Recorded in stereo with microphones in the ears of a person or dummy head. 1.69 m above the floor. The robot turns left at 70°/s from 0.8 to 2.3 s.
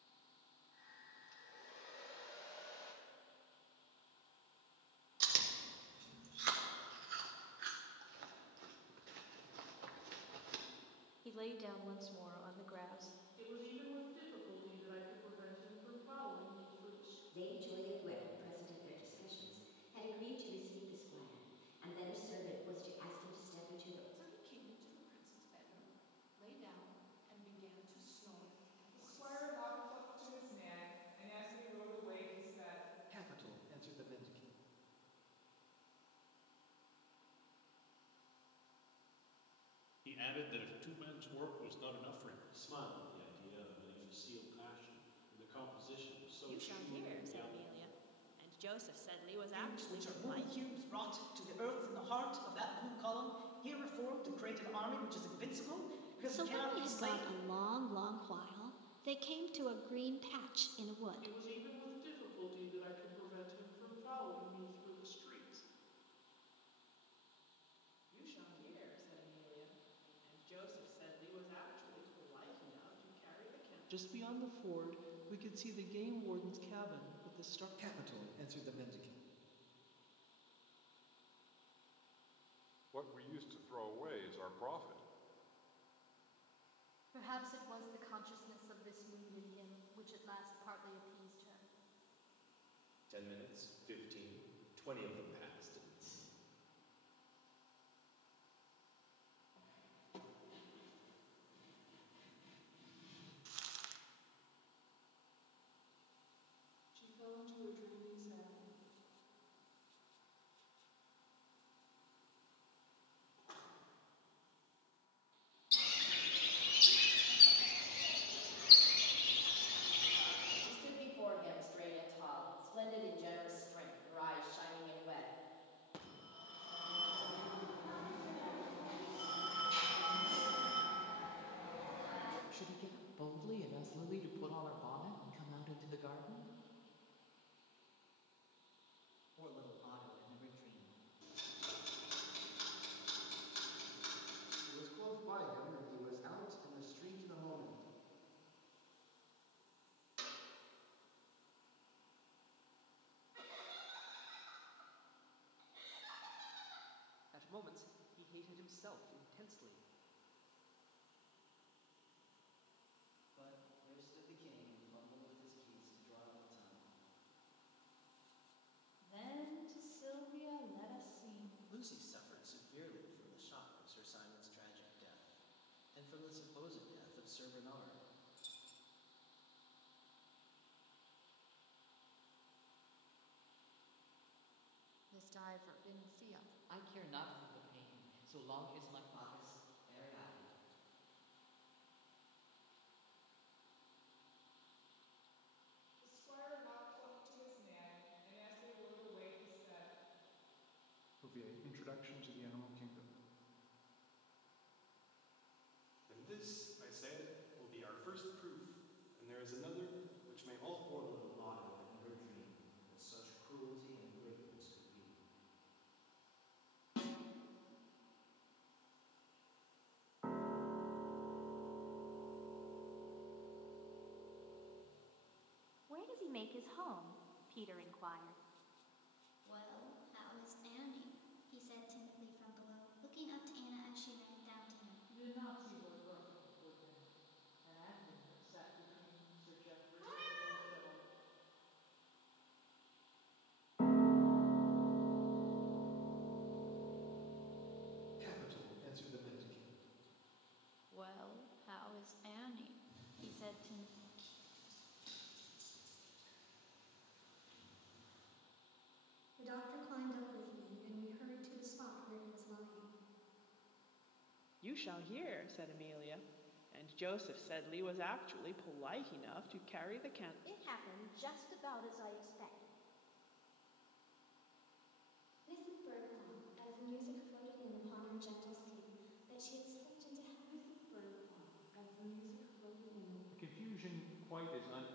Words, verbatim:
He lay down once more on the grass. It was even with difficulty that I could prevent him from following me through. They, Julia Guerra, present at their discussions, had agreed to receive the squire, and then a servant was to ask him to step into the... So he came into the prince's bedroom, lay down, and began to snore at once. The squire walked up to his nag, and as we rode away, he said, "Capital," answered the mendicant. He added that if two men's work was not enough for him... I smiled at the idea of any facile passion, and the composition was so... "You shall hear," said Amelia. "And Joseph Sedley was actually..." "Which are moving hues brought to the earth from the heart of that blue column, here reformed to create an army which is invincible, because so it cannot be slain..." So when they had gone a long, long while, they came to a green patch in a wood. It was even with difficulty that I could prevent him from following me through the streets. "You shall hear," said Amelia. "And Joseph Sedley was actually polite enough to carry the camp..." Just beyond the ford, we could see the game warden's cabin with the star... "Capital," answered the mendicant. What we used to throw away is our profit." Perhaps it was the consciousness of this mood in him which at last partly appeased her. Ten minutes, fifteen, twenty of them passed, and... She fell into a dreamy sadness. She stood before him, straight and tall, splendid in generous strength, her eyes shining and wet. Should he get up boldly and ask Lily to put on her bonnet and come out into the garden? Poor little Otto had never dreamed. It was close by him, and he was out in the street in a moment. At moments, he hated himself intensely. But there stood the king and fumbled with his keys to draw out the time. Then to Sylvia let us sing. Lucy suffered severely from the shock of Sir Simon's tragic death, and from the supposed death of Sir Bernard. This diver in fiat. I care not for the pain, so long as my Bacchus very happy. The squire walked up to his nag, and as they rode away, he said, "Bouvier, Introduction to the Animal Kingdom." "And this," I said, "will be our first proof, and there is another which may all..." Poor little Otto had never dreamed that such cruelty and greatness could be. "Where does he make his home?" Peter inquired. "Well, how is Annie?" he said timidly from below, looking up to Anna as she ran down to him. "You did not see Lord Bertram, poor thing. An acting nurse sat between Sir Geoffrey and Lord Philip." "Capital," answered the mendicant. "Well, how is Annie?" he said timidly. The doctor climbed up with me, and we hurried to the spot where he was lying. "You shall hear," said Amelia. "And Joseph Sedley was actually polite enough to carry the can..." "It happened just about as I expected." Listen further on, as the music floated in upon her gentle sleep, that she had slipped into heaven. Listen further on, as the music floated in. The confusion quite as un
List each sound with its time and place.
1.3 s a hair dryer: 100° left, 1.4 m; by 2.9 s 30° left, 1.4 m
5.2 s chewing: 45° right (ahead or behind), 0.6 m
11.2 s a woman speaking: centre (ahead or behind), 1.1 m
13.4 s a woman speaking: 15° right (ahead or behind), 2.5 m
17.3 s a woman speaking: 70° left (ahead or behind), 2 m
24.1 s a woman speaking: centre (ahead or behind), 2.5 m
28.9 s a woman speaking: 25° left (ahead or behind), 2.5 m
33.1 s a man speaking: 5° right (ahead or behind), 0.9 m
40.0 s a man speaking: 55° left (ahead or behind), 1.2 m
42.5 s a man speaking: 35° left (ahead or behind), 2 m
46.5 s a woman speaking: 75° right (ahead or behind), 0.7 m
49.5 s a man speaking: centre (ahead or behind), 1.8 m
56.3 s a woman speaking: 35° right (ahead or behind), 0.5 m
61.2 s a woman speaking: 60° left (ahead or behind), 2.5 m
68.1 s a woman speaking: 35° left (ahead or behind), 2.5 m
73.9 s a woman speaking: 45° right (ahead or behind), 0.6 m
77.8 s a man speaking: 50° right (ahead or behind), 1.0 m
82.9 s a man speaking: 10° left (ahead or behind), 0.5 m
87.1 s a woman speaking: 15° right (ahead or behind), 0.7 m
93.1 s a man speaking: 15° right (ahead or behind), 1.9 m
96.0 s breathing: 65° left (ahead or behind), 1.8 m
99.6 s cutlery clinking: 40° left (ahead or behind), 1.3 m
103.5 s crumpling: 75° right (ahead or behind), 0.6 m
107.0 s a woman speaking: 75° left (ahead or behind), 3.5 m
113.4 s a splash: 35° left (ahead or behind), 1.9 m
115.7 s a bird: 50° left (ahead or behind), 1.6 m
120.6 s a woman speaking: 45° left (ahead or behind), 3 m
125.9 s a phone ringing: 30° left (ahead or behind), 0.9 m
132.5 s a woman speaking: 50° left (ahead or behind), 0.8 m
139.4 s a man speaking: 60° left (ahead or behind), 1.6 m
141.2 s ticking: 50° left (ahead or behind), 2 m
144.7 s a man speaking: 70° right (ahead or behind), 1.5 m
150.2 s a clap: 60° right (ahead or behind), 1.7 m
153.3 s laughter: 20° right (ahead or behind), 1.6 m
157.3 s a man speaking: 20° right (ahead or behind), 0.7 m
163.3 s a man speaking: 50° left (ahead or behind), 3 m
169.0 s a woman speaking: 40° left (ahead or behind), 1.3 m
171.7 s a man speaking: 35° left (ahead or behind), 1.3 m
178.4 s keys jangling: 25° left (ahead or behind), 0.9 m
185.1 s a woman speaking: 70° right (ahead or behind), 0.7 m
186.7 s a man speaking: 40° right (ahead or behind), 0.8 m
189.1 s a man speaking: 50° left (ahead or behind), 3.5 m
196.0 s a woman speaking: 40° left (ahead or behind), 3 m
201.2 s a man speaking: 15° left (ahead or behind), 0.9 m
206.1 s a man speaking: 5° left (ahead or behind), 2.0 m
210.9 s a man speaking: 60° left (ahead or behind), 3.5 m
217.0 s a snare drum: 85° left, 0.8 m
220.2 s a piano: 5° right (ahead or behind), 0.6 m
225.9 s a woman speaking: 10° right (ahead or behind), 0.5 m
229.4 s a woman speaking: 60° left (ahead or behind), 1.8 m
235.1 s a woman speaking: 40° left (ahead or behind), 1.3 m
240.0 s a cat meowing: centre (ahead or behind), 3.5 m
243.8 s a piano: 35° left (ahead or behind), 1.1 m
248.2 s a man speaking: 20° left (ahead or behind), 3 m
250.9 s a woman speaking: 5° left (ahead or behind), 0.6 m
252.9 s running footsteps: 5° right (ahead or behind), 3.5 m; by 258.3 s 60° left (ahead or behind), 5.5 m
259.4 s a woman speaking: 55° right (ahead or behind), 1.8 m
264.6 s a woman speaking: 5° left (ahead or behind), 0.5 m
270.4 s a woman speaking: 25° left (ahead or behind), 0.8 m
275.5 s a woman speaking: 50° left (ahead or behind), 3.5 m
280.4 s a woman speaking: 65° left (ahead or behind), 3.5 m
283.3 s a man speaking: 10° left (ahead or behind), 0.8 m